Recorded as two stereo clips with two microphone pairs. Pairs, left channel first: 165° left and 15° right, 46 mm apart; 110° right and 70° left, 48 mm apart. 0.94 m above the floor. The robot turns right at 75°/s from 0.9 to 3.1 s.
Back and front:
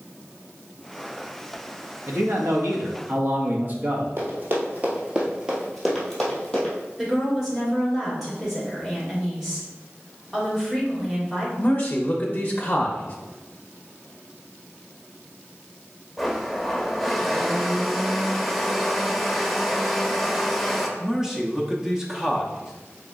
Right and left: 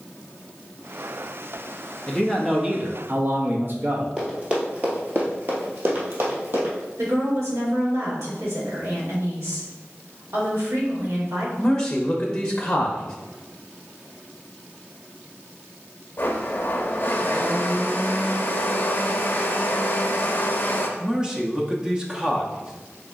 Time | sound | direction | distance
2.1 | a man speaking | 45° right | 1.0 m
4.2 | running footsteps | straight ahead | 1.7 m
7.0 | a woman speaking | 70° left | 2 m
11.6 | a man speaking | straight behind | 0.6 m
16.2 | a blender | 105° right | 0.5 m
21.0 | a man speaking | 50° left | 0.7 m